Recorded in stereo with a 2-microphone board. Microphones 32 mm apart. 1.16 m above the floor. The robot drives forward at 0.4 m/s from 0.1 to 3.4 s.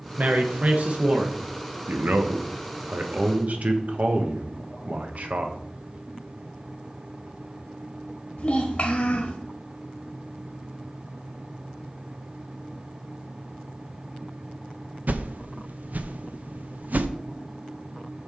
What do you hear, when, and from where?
0.2 s a man speaking: 50° right (ahead or behind), 1.2 m; by 1.4 s 40° right (ahead or behind), 1.4 m
1.9 s a man speaking: 70° right (ahead or behind), 1.0 m; by 5.6 s 50° right (ahead or behind), 1.2 m
8.4 s a child speaking: 45° left (ahead or behind), 1.2 m
15.1 s a whoosh: 60° right (ahead or behind), 0.5 m